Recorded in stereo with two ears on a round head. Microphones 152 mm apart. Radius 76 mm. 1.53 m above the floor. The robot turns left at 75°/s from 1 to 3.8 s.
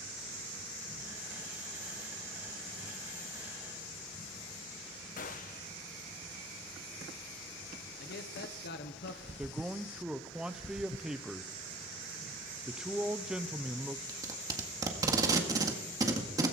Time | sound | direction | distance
5.2 | a gunshot | 50° left (ahead or behind) | 0.7 m
8.0 | a man speaking | 65° left (ahead or behind) | 1.2 m
9.4 | a man speaking | 5° right (ahead or behind) | 0.7 m
14.1 | tape being pulled | 20° right (ahead or behind) | 1.7 m